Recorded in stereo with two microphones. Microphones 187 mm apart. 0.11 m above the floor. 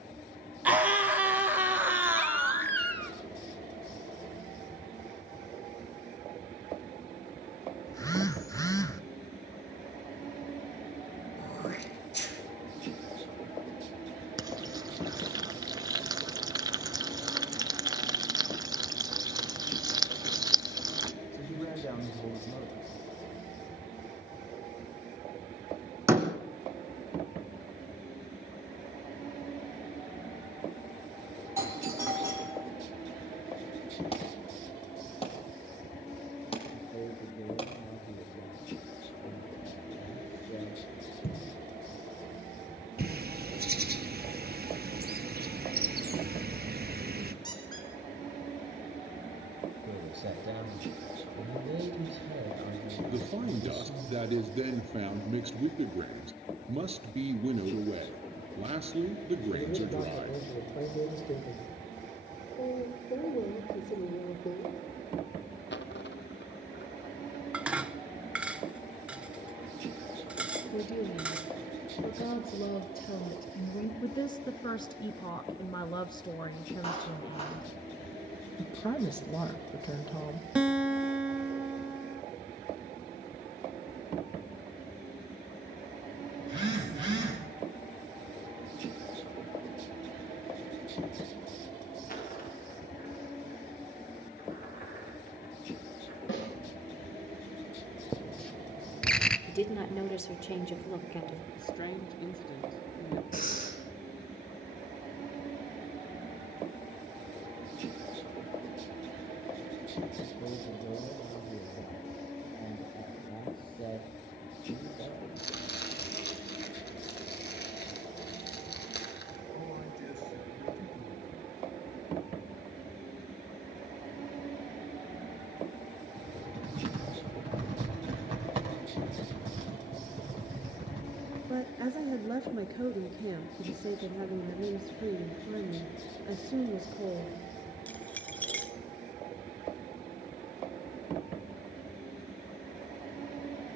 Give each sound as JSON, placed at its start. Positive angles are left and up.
{"t": 0.7, "sound": "a scream", "side_deg": -10, "distance_m": 3.0}
{"t": 2.1, "sound": "a baby crying", "side_deg": 10, "distance_m": 1.7}
{"t": 7.9, "sound": "a phone buzzing", "side_deg": 15, "distance_m": 0.7}
{"t": 11.4, "sound": "throat clearing", "side_deg": 65, "distance_m": 3.0}
{"t": 14.4, "sound": "frying", "side_deg": -20, "distance_m": 0.6}
{"t": 21.3, "sound": "a man speaking", "side_deg": 15, "distance_m": 5.0}
{"t": 26.1, "sound": "a door slam", "side_deg": -15, "distance_m": 3.5}
{"t": 31.6, "sound": "a doorbell", "side_deg": -15, "distance_m": 5.0}
{"t": 34.1, "sound": "an alarm", "side_deg": 30, "distance_m": 4.5}
{"t": 36.7, "sound": "a man speaking", "side_deg": 40, "distance_m": 4.0}
{"t": 41.2, "sound": "a thud", "side_deg": 55, "distance_m": 1.5}
{"t": 43.0, "sound": "a bird", "side_deg": -60, "distance_m": 2.0}
{"t": 47.4, "sound": "a squeak", "side_deg": 20, "distance_m": 3.5}
{"t": 49.9, "sound": "a man speaking", "side_deg": -65, "distance_m": 3.5}
{"t": 53.1, "sound": "a man speaking", "side_deg": -35, "distance_m": 1.6}
{"t": 59.5, "sound": "a man speaking", "side_deg": 40, "distance_m": 3.0}
{"t": 65.7, "sound": "a dropped coin", "side_deg": 70, "distance_m": 1.0}
{"t": 67.5, "sound": "dishes clattering", "side_deg": -5, "distance_m": 0.9}
{"t": 70.7, "sound": "a woman speaking", "side_deg": 50, "distance_m": 2.0}
{"t": 74.0, "sound": "a woman speaking", "side_deg": 25, "distance_m": 1.1}
{"t": 76.8, "sound": "a clap", "side_deg": 30, "distance_m": 8.5}
{"t": 78.6, "sound": "a woman speaking", "side_deg": 20, "distance_m": 1.5}
{"t": 80.5, "sound": "a guitar", "side_deg": -5, "distance_m": 1.3}
{"t": 86.4, "sound": "a phone buzzing", "side_deg": -25, "distance_m": 7.0}
{"t": 92.1, "sound": "a dropped coin", "side_deg": 50, "distance_m": 10.0}
{"t": 96.3, "sound": "a snare drum", "side_deg": 85, "distance_m": 9.5}
{"t": 98.1, "sound": "writing", "side_deg": 5, "distance_m": 1.1}
{"t": 99.5, "sound": "a woman speaking", "side_deg": 15, "distance_m": 1.9}
{"t": 101.5, "sound": "a woman speaking", "side_deg": 20, "distance_m": 1.6}
{"t": 103.3, "sound": "breathing", "side_deg": 45, "distance_m": 5.0}
{"t": 110.2, "sound": "a man speaking", "side_deg": 25, "distance_m": 4.0}
{"t": 115.4, "sound": "chopping", "side_deg": 60, "distance_m": 2.0}
{"t": 119.5, "sound": "a man speaking", "side_deg": -70, "distance_m": 5.5}
{"t": 126.2, "sound": "typing on a keyboard", "side_deg": -30, "distance_m": 6.5}
{"t": 131.5, "sound": "a woman speaking", "side_deg": -20, "distance_m": 1.6}
{"t": 137.9, "sound": "keys jangling", "side_deg": 10, "distance_m": 0.9}